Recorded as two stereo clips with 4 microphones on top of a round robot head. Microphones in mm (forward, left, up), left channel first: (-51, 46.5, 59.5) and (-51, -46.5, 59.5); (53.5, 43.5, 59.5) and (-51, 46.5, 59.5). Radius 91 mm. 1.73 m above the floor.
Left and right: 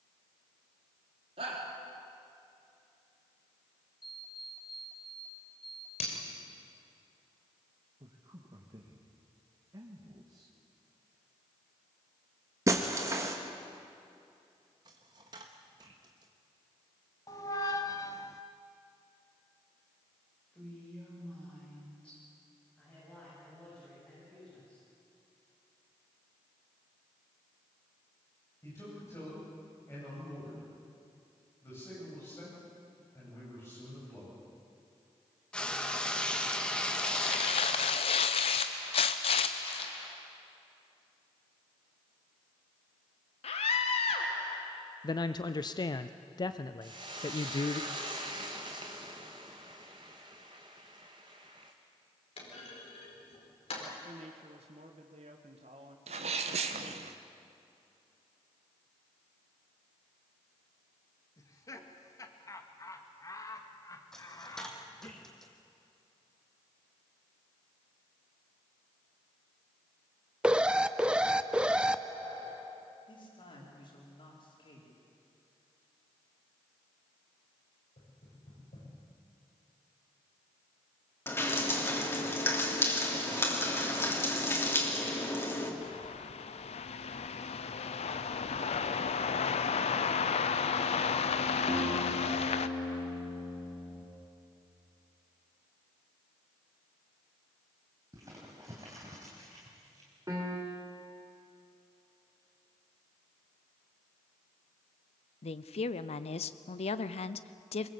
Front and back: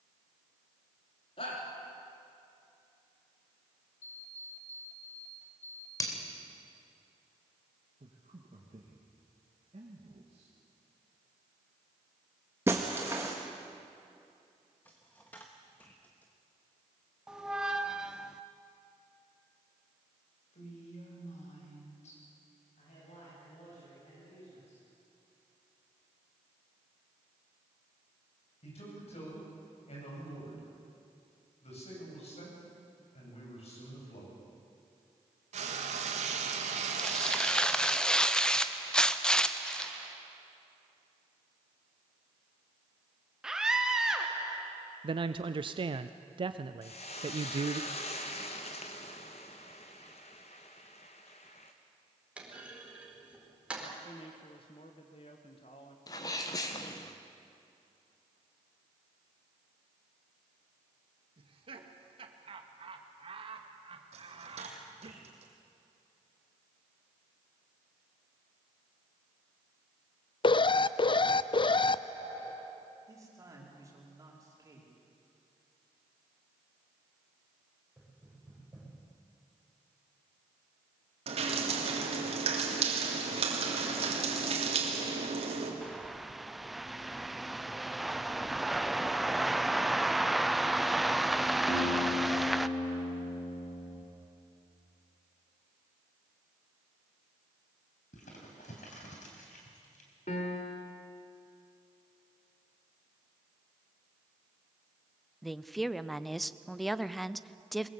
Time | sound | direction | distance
1.4 | a shout | 50° right | 4 m
4.0 | an alarm clock | straight ahead | 1.5 m
6.0 | breaking glass | 55° left | 3 m
8.0 | a man speaking | 140° right | 1.9 m
12.7 | breaking glass | 120° right | 1.1 m
14.8 | a dropped coin | 75° right | 1.1 m
17.3 | a squeak | 100° left | 0.6 m
20.5 | a woman speaking | 10° left | 8.5 m
22.8 | a man speaking | 10° left | 10 m
28.6 | a man speaking | 20° left | 9.5 m
35.5 | frying | 170° left | 2 m
37.0 | tearing paper | 80° left | 0.6 m
43.4 | a scream | 95° left | 1.4 m
45.0 | a man speaking | 135° left | 0.6 m
46.8 | frying | 35° right | 1.0 m
52.4 | a clunk | 100° left | 4.5 m
54.0 | a man speaking | 55° right | 1.4 m
56.1 | a sneeze | 65° right | 1.3 m
61.4 | laughter | 145° left | 2 m
64.1 | a dropped coin | 175° left | 3 m
70.4 | an alarm | 15° right | 0.5 m
73.1 | a man speaking | 120° left | 5.5 m
78.0 | knocking | 95° left | 7.5 m
81.3 | dripping | 155° left | 3 m
85.8 | a bird | 90° left | 0.7 m
91.7 | a guitar | 15° left | 8.5 m
98.1 | crumpling | 20° right | 3.5 m
100.3 | a piano | 20° right | 1.8 m
105.4 | a woman speaking | 90° left | 0.7 m